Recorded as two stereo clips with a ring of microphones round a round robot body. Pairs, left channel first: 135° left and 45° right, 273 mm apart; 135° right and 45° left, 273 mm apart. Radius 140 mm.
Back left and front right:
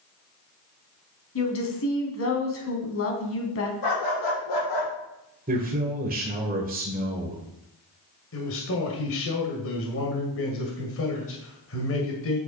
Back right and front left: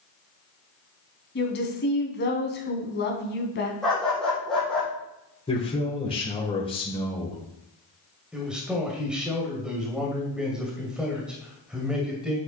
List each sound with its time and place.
1.4 s a woman speaking: 175° left, 3 m
3.8 s a dog barking: 135° left, 5.5 m
5.5 s a man speaking: 80° right, 1.8 m
8.3 s a man speaking: 130° left, 2 m